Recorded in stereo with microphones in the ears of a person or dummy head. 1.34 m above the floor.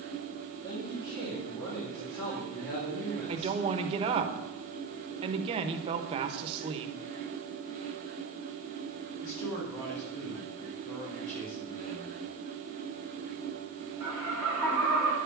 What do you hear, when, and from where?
0.6 s a man speaking: 20° left (ahead or behind), 2.5 m
3.3 s a woman speaking: 30° right (ahead or behind), 1.0 m
9.2 s a man speaking: 70° left (ahead or behind), 5.5 m
14.0 s laughter: 20° left (ahead or behind), 2.5 m